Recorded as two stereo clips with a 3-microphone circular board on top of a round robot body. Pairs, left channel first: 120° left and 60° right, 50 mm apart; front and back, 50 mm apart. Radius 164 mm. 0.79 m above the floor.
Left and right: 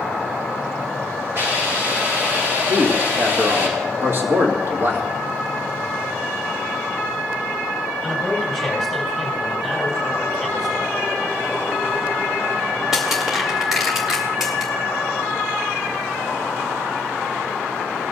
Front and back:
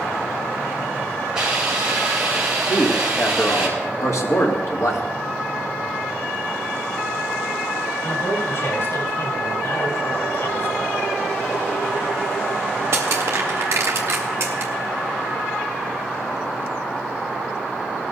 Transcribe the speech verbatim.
We, after all, are subordinate to life. I'm going to check still twinkling. That is what I can't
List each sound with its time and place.
1.4 s a hiss: 100° right, 6 m
2.7 s a man speaking: 20° right, 2.5 m
8.0 s a man speaking: 30° left, 7 m
12.9 s crushing: 145° right, 0.7 m